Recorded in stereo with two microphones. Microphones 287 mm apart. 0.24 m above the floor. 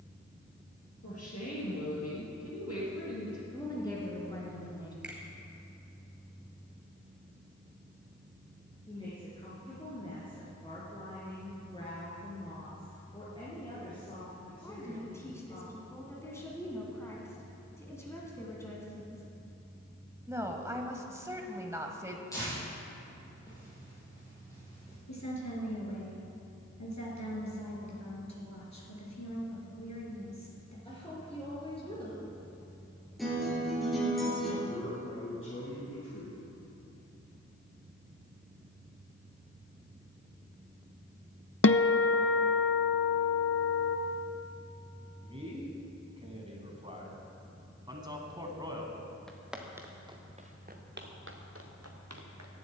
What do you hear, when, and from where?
1.0 s a woman speaking: 60° left (ahead or behind), 5.5 m
3.5 s a woman speaking: 15° left (ahead or behind), 4 m
5.0 s a finger snap: 5° right (ahead or behind), 3.5 m
8.9 s a woman speaking: 15° left (ahead or behind), 3.5 m
14.6 s a woman speaking: 10° left (ahead or behind), 2 m
20.3 s a woman speaking: 10° right (ahead or behind), 1.0 m
22.3 s tearing paper: 10° left (ahead or behind), 6 m
25.1 s a woman speaking: 75° left (ahead or behind), 3.5 m
30.9 s a woman speaking: 20° left (ahead or behind), 4.5 m
33.2 s a guitar: centre (ahead or behind), 5.5 m
34.7 s a man speaking: 45° left (ahead or behind), 5.5 m
41.6 s a guitar: 55° left (ahead or behind), 0.8 m
45.2 s a man speaking: 20° right (ahead or behind), 2.5 m
47.9 s a man speaking: 15° right (ahead or behind), 2 m
49.3 s footsteps: centre (ahead or behind), 2 m; by 52.6 s 70° right (ahead or behind), 2.5 m